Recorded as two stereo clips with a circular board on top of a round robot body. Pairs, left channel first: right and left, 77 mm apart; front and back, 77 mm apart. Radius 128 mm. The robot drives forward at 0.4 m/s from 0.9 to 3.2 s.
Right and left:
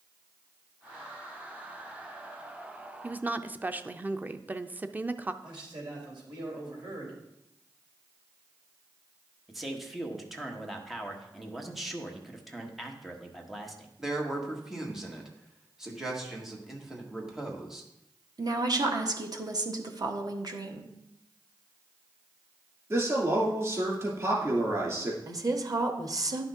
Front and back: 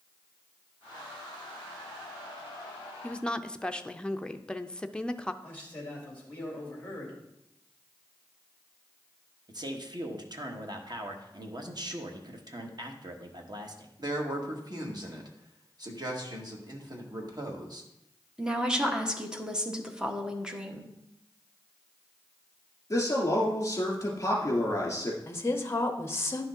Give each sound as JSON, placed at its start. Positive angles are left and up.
{"t": 3.0, "sound": "a woman speaking", "azimuth_deg": 45, "distance_m": 0.6}
{"t": 5.4, "sound": "a man speaking", "azimuth_deg": 70, "distance_m": 3.0}
{"t": 9.5, "sound": "a man speaking", "azimuth_deg": 180, "distance_m": 1.2}
{"t": 14.0, "sound": "a man speaking", "azimuth_deg": 175, "distance_m": 1.7}
{"t": 18.4, "sound": "a woman speaking", "azimuth_deg": 100, "distance_m": 1.2}
{"t": 22.9, "sound": "a man speaking", "azimuth_deg": 45, "distance_m": 2.5}
{"t": 25.3, "sound": "a woman speaking", "azimuth_deg": 55, "distance_m": 1.0}